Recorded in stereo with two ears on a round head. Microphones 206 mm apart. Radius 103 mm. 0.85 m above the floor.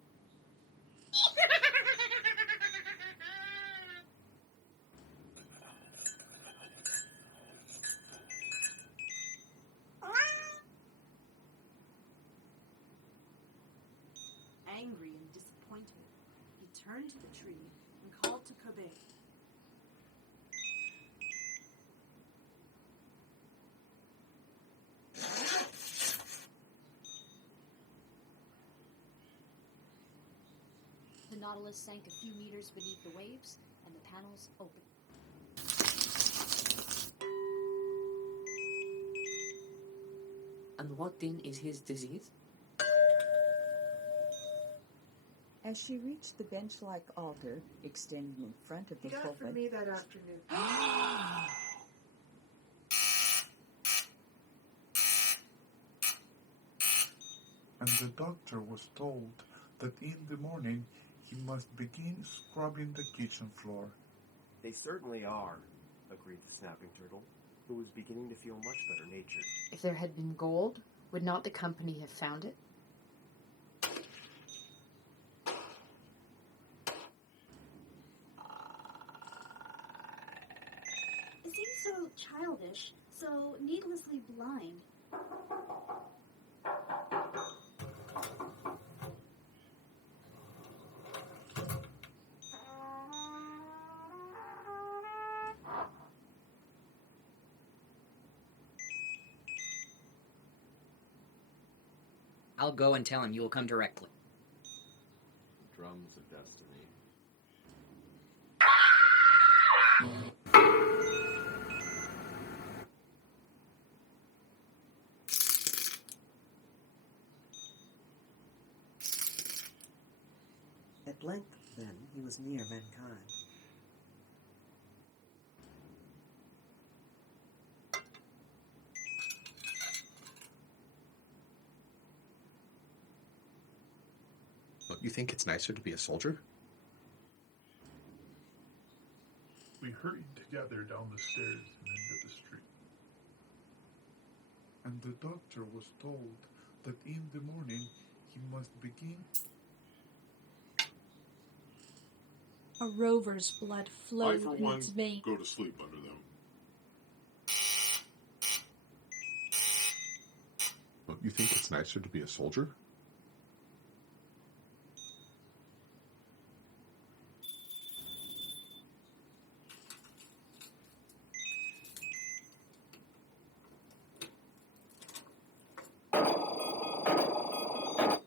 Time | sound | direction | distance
1.1 | laughter | 25° left (ahead or behind) | 0.6 m
5.4 | cutlery clinking | 10° right (ahead or behind) | 1.6 m
10.0 | a cat meowing | 10° right (ahead or behind) | 0.8 m
14.7 | a woman speaking | 65° right (ahead or behind) | 1.4 m
18.2 | tapping | 20° left (ahead or behind) | 0.5 m
25.1 | a zipper | 40° left (ahead or behind) | 1.5 m
31.3 | a woman speaking | 15° left (ahead or behind) | 0.9 m
35.6 | crumpling | 60° right (ahead or behind) | 0.7 m
37.2 | a clink | 70° right (ahead or behind) | 0.6 m
40.8 | a man speaking | centre (ahead or behind) | 1.1 m
42.8 | a chime | 55° left (ahead or behind) | 1.0 m
45.6 | a woman speaking | 15° right (ahead or behind) | 0.7 m
49.0 | a woman speaking | 50° right (ahead or behind) | 1.2 m
50.5 | a gasp | 65° right (ahead or behind) | 0.8 m
52.9 | a doorbell | 40° left (ahead or behind) | 1.7 m
57.8 | a man speaking | 15° right (ahead or behind) | 1.2 m
64.6 | a man speaking | 10° left (ahead or behind) | 0.9 m
69.7 | a woman speaking | 15° left (ahead or behind) | 0.7 m
73.8 | an explosion | 60° left (ahead or behind) | 1.2 m
78.4 | a rattle | 50° right (ahead or behind) | 1.4 m
81.4 | a woman speaking | 60° left (ahead or behind) | 1.8 m
85.1 | knocking | 20° left (ahead or behind) | 1.6 m
87.8 | a drawer | 75° left (ahead or behind) | 1.7 m
92.5 | a trumpet | 10° left (ahead or behind) | 0.9 m
95.6 | a whoosh | 25° right (ahead or behind) | 1.0 m
102.6 | a man speaking | 40° left (ahead or behind) | 0.6 m
105.6 | a man speaking | 10° left (ahead or behind) | 1.1 m
108.6 | a scream | 20° right (ahead or behind) | 1.1 m
110.5 | knocking | 45° left (ahead or behind) | 0.6 m
115.3 | a crack | 60° left (ahead or behind) | 0.8 m
119.0 | a crack | 35° right (ahead or behind) | 1.1 m
121.1 | a man speaking | 10° left (ahead or behind) | 0.9 m
127.9 | dishes clattering | 50° right (ahead or behind) | 1.1 m
134.9 | a man speaking | 45° left (ahead or behind) | 0.6 m
139.8 | a man speaking | 50° right (ahead or behind) | 1.7 m
144.8 | a man speaking | 40° left (ahead or behind) | 1.1 m
149.3 | a dropped coin | 70° right (ahead or behind) | 1.9 m
150.8 | a snare drum | 65° right (ahead or behind) | 1.0 m
152.8 | a woman speaking | 25° right (ahead or behind) | 0.6 m
154.2 | a man speaking | 60° left (ahead or behind) | 1.5 m
157.5 | a doorbell | 20° right (ahead or behind) | 1.1 m
161.1 | a man speaking | 55° right (ahead or behind) | 0.5 m
167.4 | a bell | 15° left (ahead or behind) | 1.6 m
169.7 | a squeak | 55° left (ahead or behind) | 1.3 m
176.1 | an alarm | 5° left (ahead or behind) | 0.6 m